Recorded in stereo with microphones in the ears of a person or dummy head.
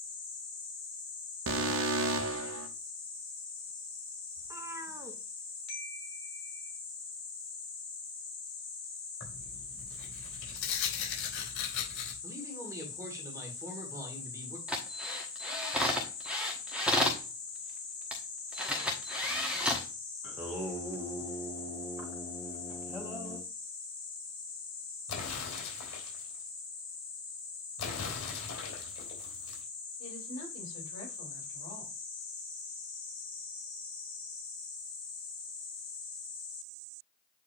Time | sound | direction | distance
1.5 | an alarm | 70° right (ahead or behind) | 0.9 m
4.4 | a cat meowing | 20° right (ahead or behind) | 1.1 m
5.7 | a chime | 50° left (ahead or behind) | 1.8 m
9.2 | tearing paper | 75° left (ahead or behind) | 4.5 m
12.2 | a man speaking | 20° right (ahead or behind) | 2 m
14.7 | a drill | 5° right (ahead or behind) | 1.1 m
20.2 | singing | 10° right (ahead or behind) | 1.7 m
25.1 | an explosion | 80° left | 3.5 m
30.0 | a woman speaking | 65° left (ahead or behind) | 5 m